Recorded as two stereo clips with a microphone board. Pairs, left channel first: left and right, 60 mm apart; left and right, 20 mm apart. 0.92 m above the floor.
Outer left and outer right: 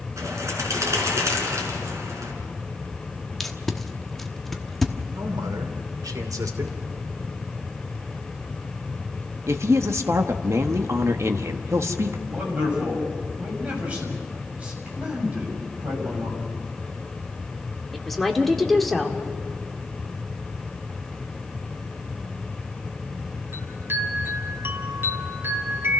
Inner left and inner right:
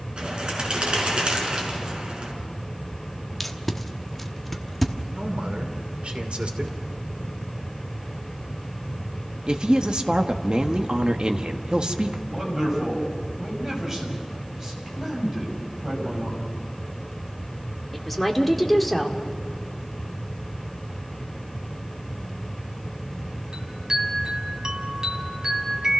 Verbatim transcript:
No, Mother, she insisted. If he has a spark of manly honor in him, he'll speak. Wonderful, magnificent, splendid, cried Mamma. It was my duty to do so.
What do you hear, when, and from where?
0.2 s a bird: 50° right (ahead or behind), 4.5 m
3.4 s tape being pulled: 5° left (ahead or behind), 1.2 m
5.1 s a man speaking: 80° right, 2.5 m
9.5 s a woman speaking: 50° right (ahead or behind), 1.3 m
12.3 s a man speaking: 20° right (ahead or behind), 6.5 m
17.9 s a woman speaking: 5° left (ahead or behind), 2.0 m
23.5 s a chime: 45° right (ahead or behind), 1.9 m